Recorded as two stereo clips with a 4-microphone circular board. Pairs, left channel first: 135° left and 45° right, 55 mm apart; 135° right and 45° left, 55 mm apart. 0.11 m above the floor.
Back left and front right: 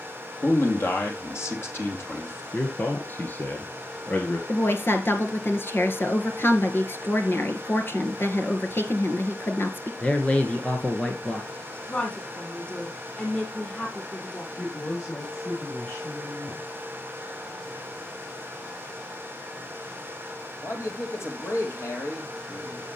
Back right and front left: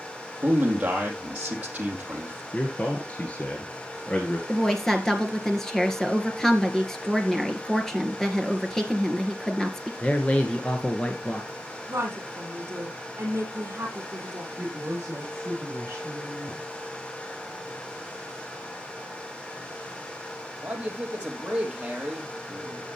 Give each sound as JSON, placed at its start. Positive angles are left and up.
{"t": 0.4, "sound": "a man speaking", "azimuth_deg": 100, "distance_m": 3.5}
{"t": 2.5, "sound": "a man speaking", "azimuth_deg": 170, "distance_m": 1.7}
{"t": 4.5, "sound": "a woman speaking", "azimuth_deg": 145, "distance_m": 1.9}
{"t": 10.0, "sound": "a man speaking", "azimuth_deg": 180, "distance_m": 1.5}
{"t": 11.9, "sound": "a woman speaking", "azimuth_deg": 75, "distance_m": 5.0}
{"t": 14.6, "sound": "a woman speaking", "azimuth_deg": 100, "distance_m": 8.5}
{"t": 20.6, "sound": "a man speaking", "azimuth_deg": 115, "distance_m": 3.5}